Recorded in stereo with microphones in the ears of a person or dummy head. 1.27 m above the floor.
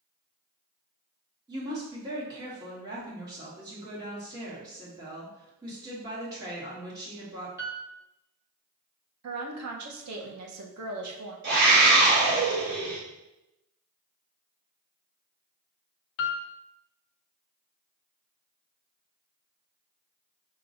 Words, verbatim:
You must be very careful in wrapping yourself as you go downstairs," said Belle, who stood by the tray on which she had brought. Her unconscious stateliness of girlish form.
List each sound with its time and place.
1.5 s a woman speaking: 20° right (ahead or behind), 1.7 m
7.6 s a piano: 15° right (ahead or behind), 0.9 m
9.2 s a woman speaking: 85° right, 0.9 m
11.4 s a scream: 65° right (ahead or behind), 1.4 m
16.2 s a piano: 55° left (ahead or behind), 0.6 m